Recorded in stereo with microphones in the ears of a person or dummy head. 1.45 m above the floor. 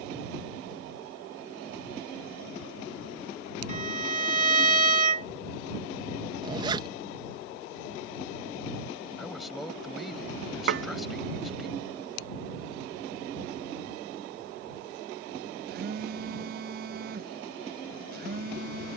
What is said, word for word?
I was loath to leave this trusty Eastie.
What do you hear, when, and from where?
3.7 s a violin: 40° right (ahead or behind)
6.4 s a zipper: 25° right (ahead or behind)
9.2 s a man speaking: centre (ahead or behind)
10.7 s dishes clattering: 60° right (ahead or behind)
15.7 s a phone buzzing: 60° right (ahead or behind)